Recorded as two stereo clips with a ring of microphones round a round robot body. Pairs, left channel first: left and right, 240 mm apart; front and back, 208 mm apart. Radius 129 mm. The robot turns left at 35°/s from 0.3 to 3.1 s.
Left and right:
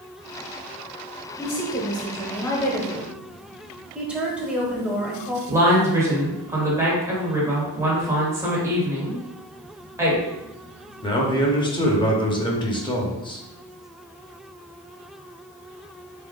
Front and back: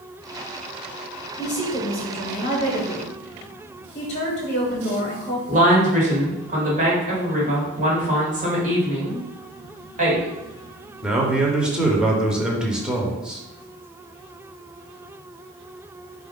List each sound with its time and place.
1.4 s a woman speaking: 50° left, 0.9 m; by 5.4 s 10° right, 0.9 m
5.5 s a woman speaking: 160° right, 1.5 m
11.0 s a man speaking: 100° left, 0.9 m